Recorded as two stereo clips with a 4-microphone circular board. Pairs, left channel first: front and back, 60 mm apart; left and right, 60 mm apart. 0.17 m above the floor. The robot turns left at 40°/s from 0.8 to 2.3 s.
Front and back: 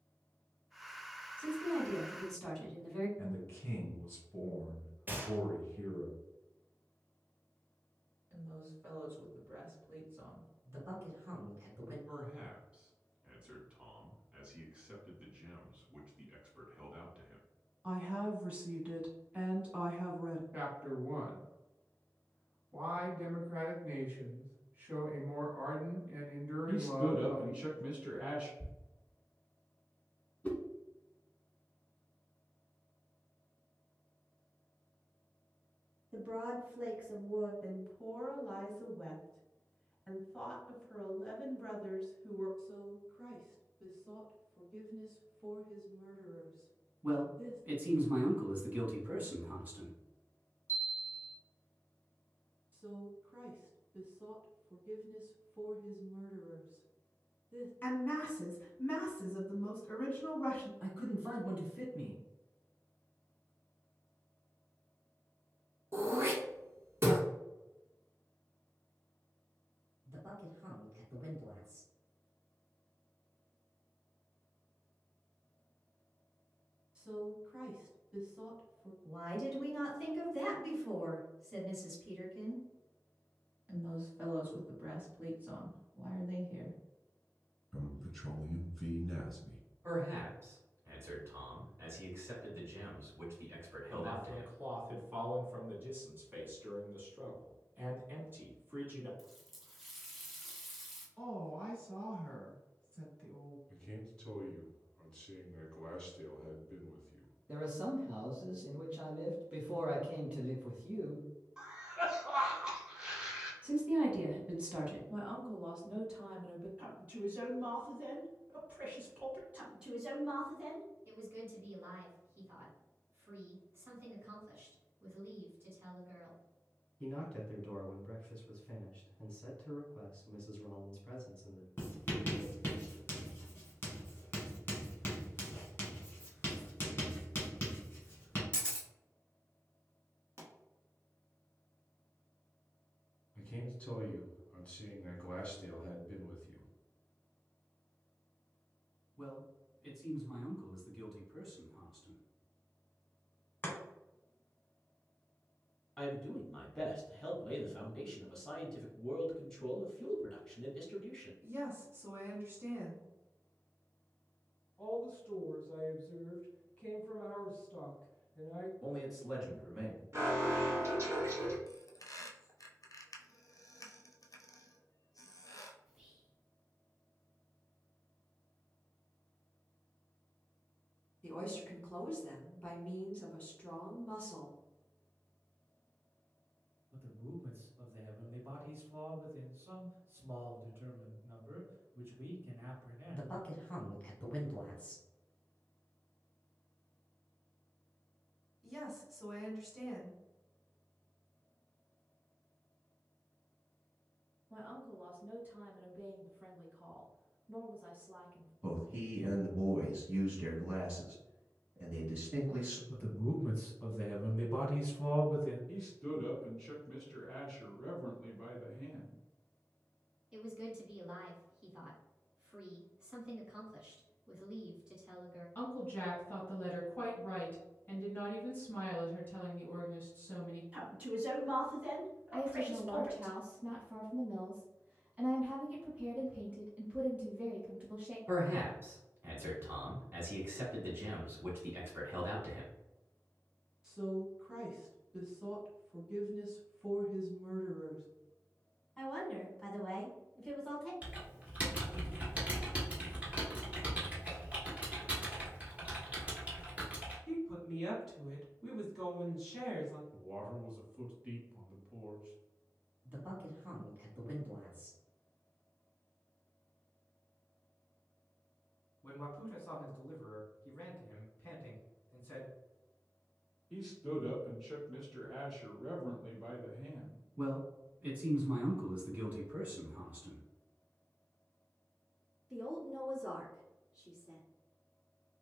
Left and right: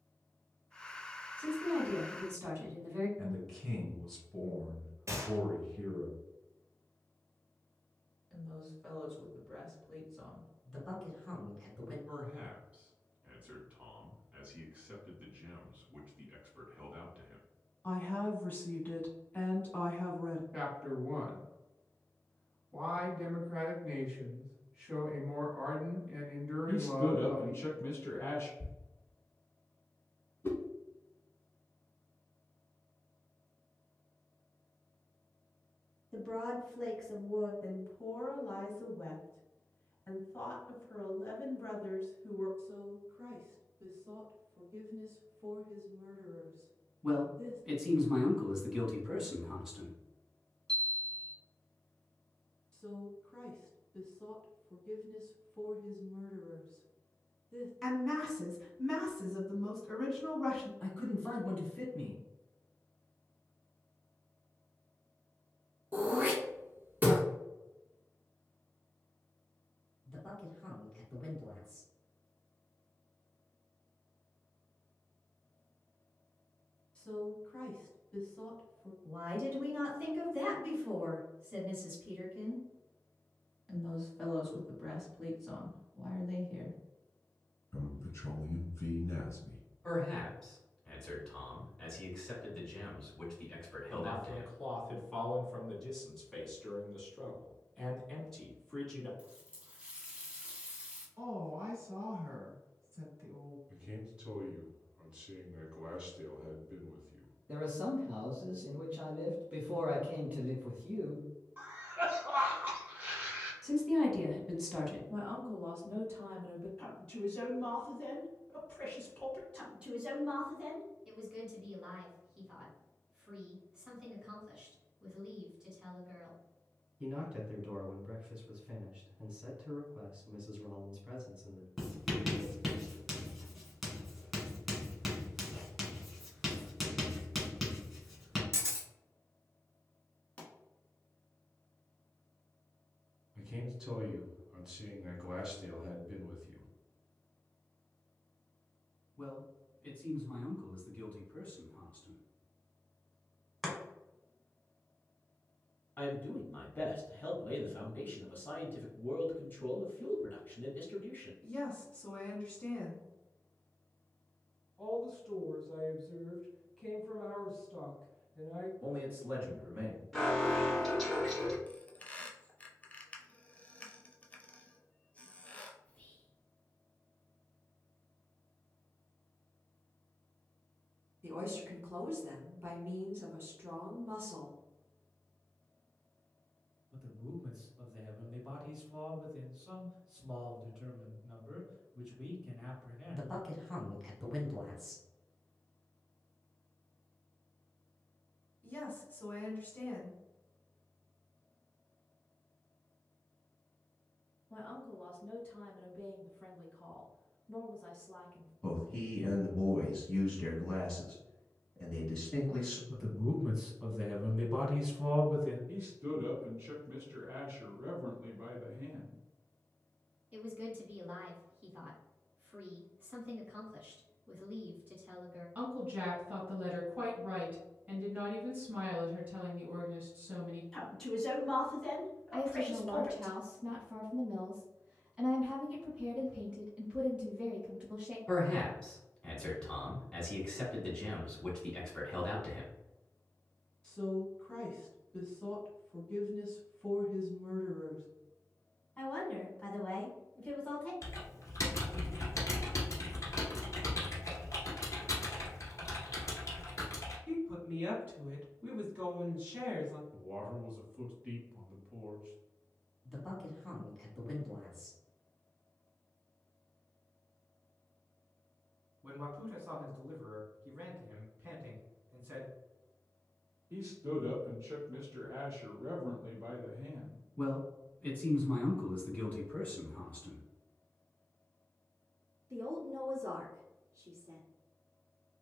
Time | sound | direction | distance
1.4 | a woman speaking | 45° right | 1.5 m
3.2 | a man speaking | 10° right | 1.3 m
5.1 | a gunshot | 125° right | 0.6 m
8.3 | a woman speaking | straight behind | 1.9 m
10.7 | a man speaking | 165° left | 2.0 m
12.1 | a man speaking | 130° right | 1.3 m
17.8 | a woman speaking | 125° left | 1.4 m
20.5 | a man speaking | 155° right | 1.3 m
26.7 | a man speaking | 115° left | 1.6 m
28.6 | a thud | 95° left | 0.5 m
30.4 | a whoosh | 55° left | 0.7 m
36.1 | a woman speaking | 150° left | 1.2 m
37.6 | a woman speaking | 95° left | 1.8 m
42.6 | a woman speaking | 80° right | 1.4 m
47.0 | a man speaking | 165° right | 1.1 m
50.7 | a chime | 15° left | 0.8 m
52.7 | a woman speaking | 150° left | 1.3 m
57.8 | a woman speaking | 5° left | 1.3 m
60.8 | a man speaking | 140° left | 1.4 m
65.9 | throat clearing | 145° right | 1.2 m
70.0 | a man speaking | 155° left | 1.6 m
77.0 | a woman speaking | 130° left | 1.2 m
79.0 | a woman speaking | 90° right | 1.8 m
83.7 | a woman speaking | straight behind | 1.5 m
87.7 | a man speaking | 80° left | 1.7 m
89.8 | a man speaking | 165° left | 1.7 m
93.9 | a man speaking | 165° left | 1.6 m
99.2 | a running tap | 90° right | 0.7 m
101.2 | a woman speaking | 75° right | 1.9 m
103.7 | a man speaking | 50° right | 1.1 m
107.5 | a man speaking | 130° right | 1.1 m
111.6 | a cough | 115° right | 1.3 m
113.6 | a woman speaking | straight behind | 1.0 m
115.1 | a woman speaking | 105° right | 1.4 m
116.8 | a woman speaking | 145° left | 1.7 m
119.5 | a woman speaking | 130° right | 1.0 m
121.0 | a woman speaking | 165° right | 1.7 m
127.0 | a man speaking | 45° right | 1.2 m
131.8 | writing | 5° right | 1.4 m
138.5 | a camera shutter | 70° right | 1.7 m
140.4 | a pop | 150° left | 1.1 m
143.3 | a man speaking | 25° right | 1.0 m
149.2 | a man speaking | 95° left | 1.4 m
153.6 | chopping | straight ahead | 1.0 m
156.0 | a man speaking | 75° left | 1.3 m
161.4 | a woman speaking | 150° left | 1.4 m
164.8 | a woman speaking | 20° left | 1.3 m
168.8 | a man speaking | 95° right | 1.6 m
170.1 | an alarm | 175° left | 1.5 m
171.7 | a squeak | 20° left | 0.6 m
175.8 | whispering | 110° left | 1.1 m
181.2 | a woman speaking | 60° right | 1.4 m
186.9 | a man speaking | 170° right | 1.4 m
193.1 | a man speaking | straight ahead | 1.0 m
198.6 | a woman speaking | 90° left | 1.1 m
204.5 | a woman speaking | 145° left | 1.8 m
208.6 | a man speaking | 150° left | 1.1 m
212.9 | a man speaking | 15° right | 1.5 m
215.7 | a man speaking | 85° right | 1.9 m
220.3 | a woman speaking | 120° right | 1.5 m
225.6 | a woman speaking | 40° right | 1.4 m
230.7 | a woman speaking | 165° left | 1.1 m
232.3 | a woman speaking | 145° right | 1.1 m
238.3 | a man speaking | 160° left | 1.6 m
243.8 | a woman speaking | 120° left | 1.0 m
249.0 | a woman speaking | 65° left | 1.0 m
251.0 | typing on a keyboard | 115° left | 1.0 m
257.3 | a woman speaking | 95° right | 1.3 m
260.1 | a man speaking | 135° right | 1.1 m
263.0 | a man speaking | 175° left | 1.4 m
269.0 | a man speaking | 45° right | 1.8 m
273.7 | a man speaking | 90° right | 1.8 m
277.4 | a man speaking | 130° left | 1.4 m
282.5 | a woman speaking | 95° right | 1.7 m